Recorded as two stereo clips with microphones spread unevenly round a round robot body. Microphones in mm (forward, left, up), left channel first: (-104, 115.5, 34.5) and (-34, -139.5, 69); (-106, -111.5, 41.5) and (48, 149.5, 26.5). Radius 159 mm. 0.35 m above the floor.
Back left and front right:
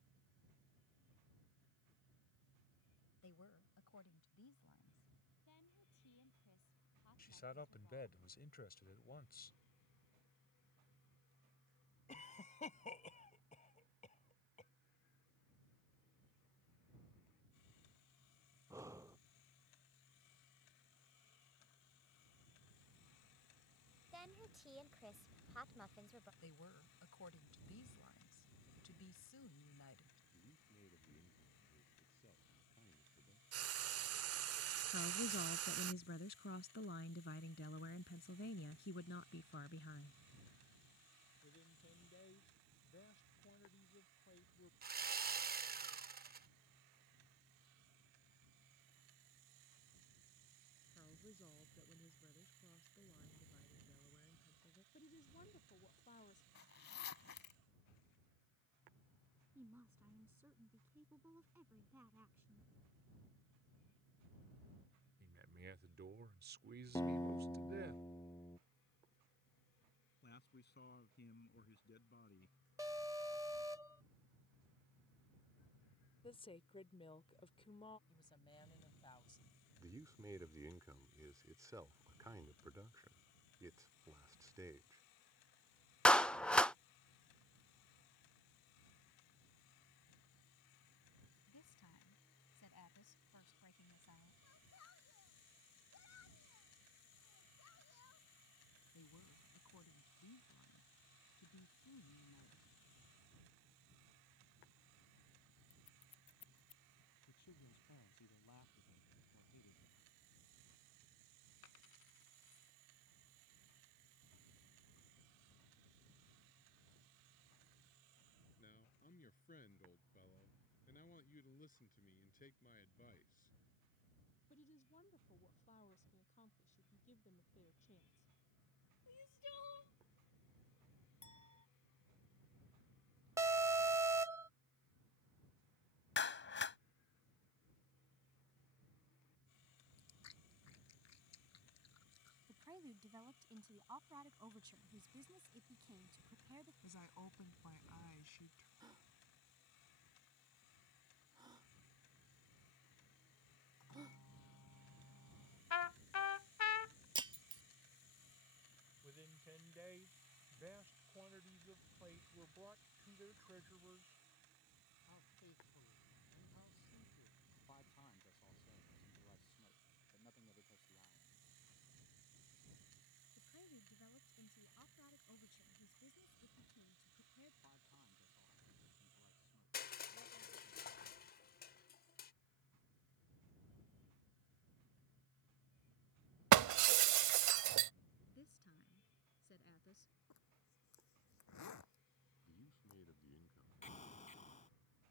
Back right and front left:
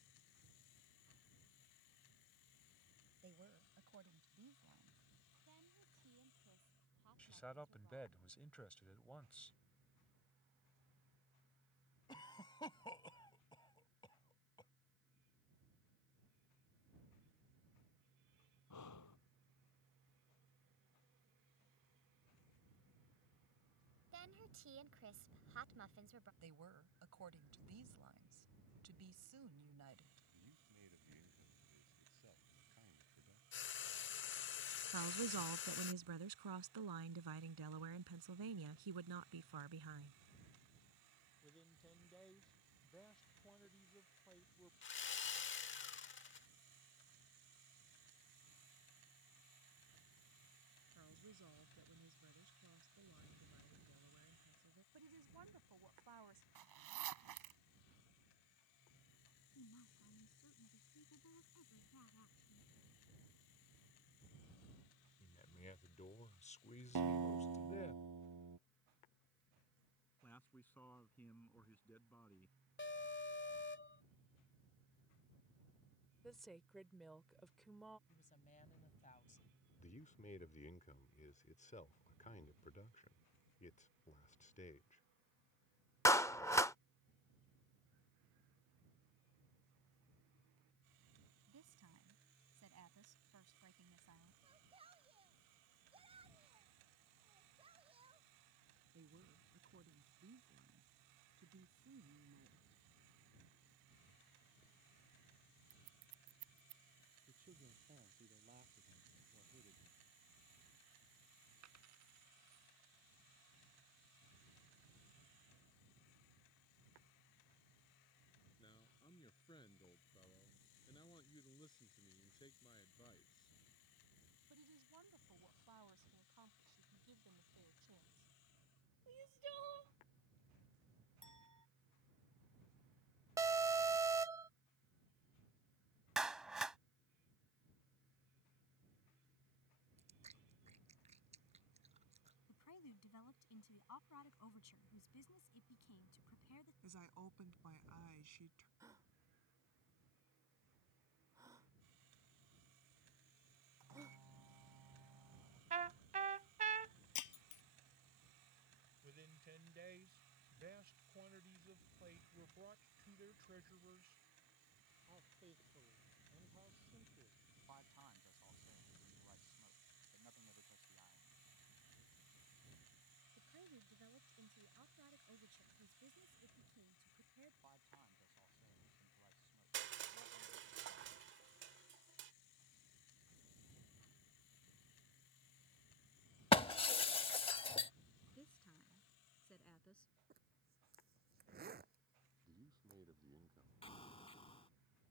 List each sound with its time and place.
3.2 s a woman speaking: 110° left; by 5.1 s 80° left
5.5 s a woman speaking: 85° left
7.2 s a man speaking: 155° left
12.1 s a cough: 165° left
18.7 s breathing: 155° right
24.1 s a woman speaking: 20° left
26.4 s a woman speaking: 80° left
30.3 s a man speaking: 35° left
33.5 s frying: 80° right
34.9 s a woman speaking: 50° left
41.4 s a man speaking: 150° left
44.8 s sawing: 110° right
51.0 s a woman speaking: 25° left
54.9 s a woman speaking: 40° left
56.5 s a zipper: 55° left
59.5 s a woman speaking: 155° right
65.2 s a man speaking: 70° right
67.0 s a guitar: 25° left
70.2 s a man speaking: 155° left
72.8 s an alarm: 155° right
76.2 s a woman speaking: 145° left
78.1 s a woman speaking: 175° left
79.8 s a man speaking: 155° right
86.0 s a clap: 165° left
91.5 s a woman speaking: 90° left
94.4 s a shout: 130° left
98.9 s a woman speaking: 110° left
105.7 s scissors: 35° left
107.3 s a man speaking: 125° left
111.6 s a dropped coin: 95° left
118.6 s a man speaking: 165° left
124.5 s a woman speaking: 35° left
129.1 s crying: 70° left
131.2 s a clink: 165° left
133.4 s an alarm: 5° left
136.2 s a clap: 145° left
140.0 s chewing: 130° left
142.5 s a woman speaking: 150° right
146.8 s a woman speaking: 90° left
148.8 s a gasp: straight ahead
153.8 s a microwave: 70° left
155.7 s a trumpet: 125° left
157.2 s breaking glass: 145° right
159.0 s a man speaking: 10° left
165.1 s a man speaking: 130° left
167.7 s a man speaking: 30° left
173.4 s a woman speaking: 75° left
177.6 s a man speaking: 60° left
179.7 s crushing: 85° left
186.5 s breaking glass: 45° right
188.3 s a woman speaking: 155° left
190.3 s a zipper: 120° left
192.4 s a man speaking: 135° left
193.8 s an explosion: 165° left